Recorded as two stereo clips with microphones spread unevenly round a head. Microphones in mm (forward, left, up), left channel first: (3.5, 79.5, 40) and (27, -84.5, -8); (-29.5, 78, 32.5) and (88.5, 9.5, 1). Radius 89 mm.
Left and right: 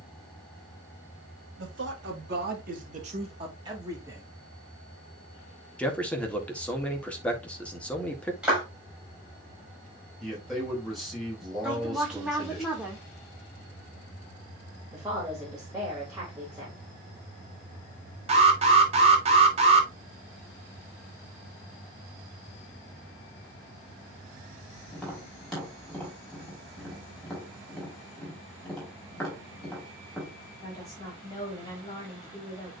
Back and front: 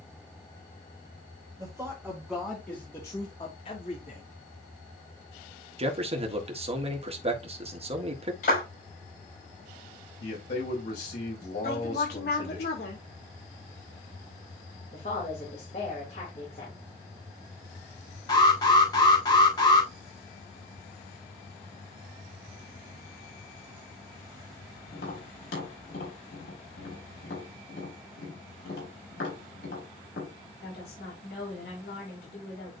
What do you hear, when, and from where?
1.6 s a man speaking: 105° right, 2 m; by 4.2 s 165° right, 2 m
5.8 s a man speaking: 15° left, 1.6 m
8.4 s a clap: 170° right, 5.5 m
10.2 s a man speaking: 170° right, 3 m
11.6 s a woman speaking: 170° right, 2.5 m
14.9 s a woman speaking: 155° right, 3 m
18.3 s an alarm: 140° right, 1.8 m
24.9 s tapping: straight behind, 4.5 m
30.6 s a woman speaking: 170° left, 3.5 m